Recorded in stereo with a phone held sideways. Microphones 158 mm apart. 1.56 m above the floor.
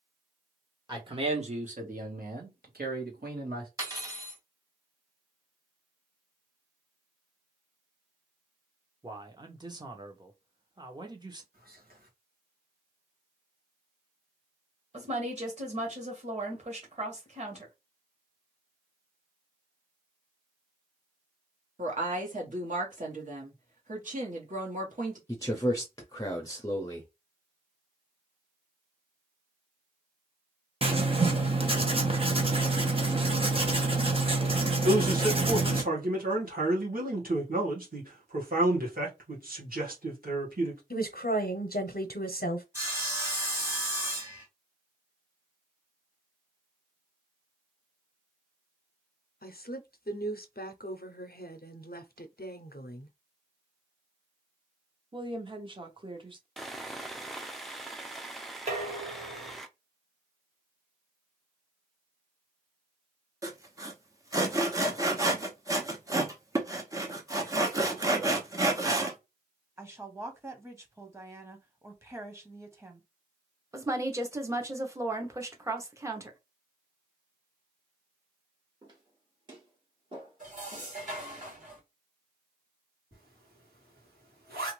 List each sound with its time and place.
0.9 s a man speaking: 30° right (ahead or behind), 1.3 m; by 3.7 s 75° right (ahead or behind), 1.8 m
3.8 s cutlery clinking: 20° right (ahead or behind), 1.4 m
9.0 s a man speaking: 25° right (ahead or behind), 0.8 m
11.5 s whispering: 75° right (ahead or behind), 1.4 m
14.9 s a woman speaking: 45° right (ahead or behind), 1.5 m
21.8 s a woman speaking: 55° right (ahead or behind), 1.2 m
25.3 s a man speaking: 20° left (ahead or behind), 0.6 m
30.8 s writing: 35° right (ahead or behind), 0.7 m
34.8 s a man speaking: 65° right (ahead or behind), 1.4 m
40.9 s a woman speaking: 80° left, 0.7 m
42.7 s sawing: 15° right (ahead or behind), 1.6 m
49.4 s a woman speaking: 75° left (ahead or behind), 0.5 m
55.1 s a woman speaking: 30° right (ahead or behind), 0.8 m
56.6 s sawing: centre (ahead or behind), 0.5 m
58.7 s dishes clattering: 40° right (ahead or behind), 1.5 m
63.4 s sawing: 20° right (ahead or behind), 0.7 m
69.8 s a woman speaking: 20° right (ahead or behind), 0.9 m
73.7 s a woman speaking: 20° right (ahead or behind), 0.8 m
78.8 s footsteps: 25° right (ahead or behind), 1.9 m; by 81.4 s 30° right (ahead or behind), 1.9 m
80.4 s dishes clattering: 55° right (ahead or behind), 1.8 m
83.1 s a zipper: 80° right, 1.8 m